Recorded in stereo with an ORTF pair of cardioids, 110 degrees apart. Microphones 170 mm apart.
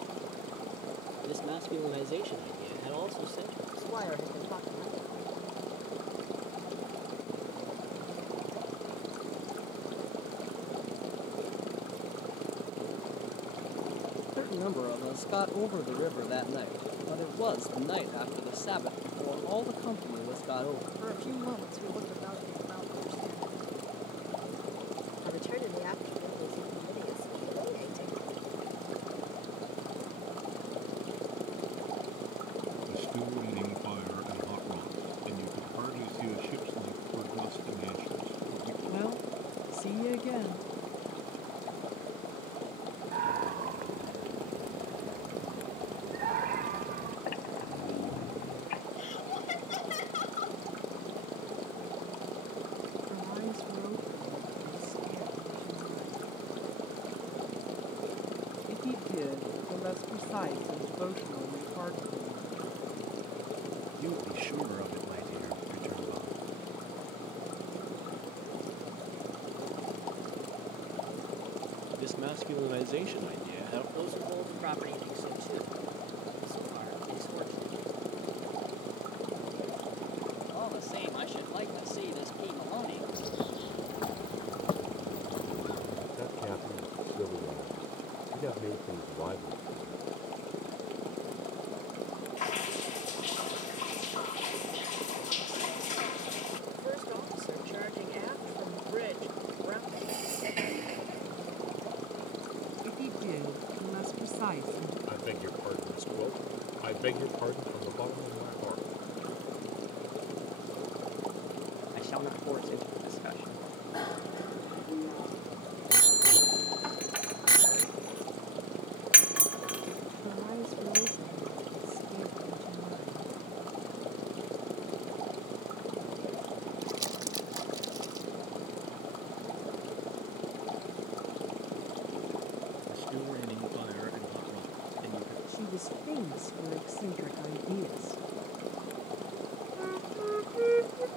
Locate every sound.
1.3 s a man speaking: 35° right; by 3.6 s 55° right
3.7 s a man speaking: 25° left
14.4 s a man speaking: 30° left
21.0 s a woman speaking: 5° right
25.2 s a woman speaking: 55° left
32.9 s a man speaking: 60° right
38.9 s a woman speaking: 65° left
43.1 s a scream: 60° right
47.3 s a squeak: 65° left
49.0 s laughter: 45° left
53.1 s a woman speaking: 55° right
58.7 s a woman speaking: 10° left
64.0 s a man speaking: 55° right
72.0 s a man speaking: 60° right
73.9 s a man speaking: 55° right
80.5 s a man speaking: 40° left
83.1 s a bird: 30° left
86.2 s a man speaking: 10° left
92.4 s dripping: 45° left
96.7 s a woman speaking: 55° right
99.9 s dishes clattering: 50° right
102.8 s a woman speaking: 60° right
105.1 s a man speaking: 65° left
111.9 s a man speaking: 60° left
113.9 s a bicycle bell: 25° left
116.8 s a doorbell: 10° right
120.2 s a woman speaking: 35° right
126.8 s crumpling: 20° right
132.9 s a man speaking: 60° right
135.5 s a woman speaking: 15° left
139.8 s a flute: 10° right